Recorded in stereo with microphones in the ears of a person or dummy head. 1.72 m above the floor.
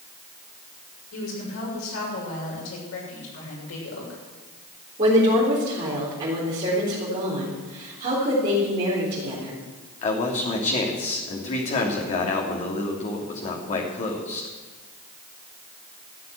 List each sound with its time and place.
1.1 s a woman speaking: 75° left (ahead or behind), 7 m
5.0 s a woman speaking: 30° right (ahead or behind), 4 m
10.0 s a man speaking: 35° left (ahead or behind), 3 m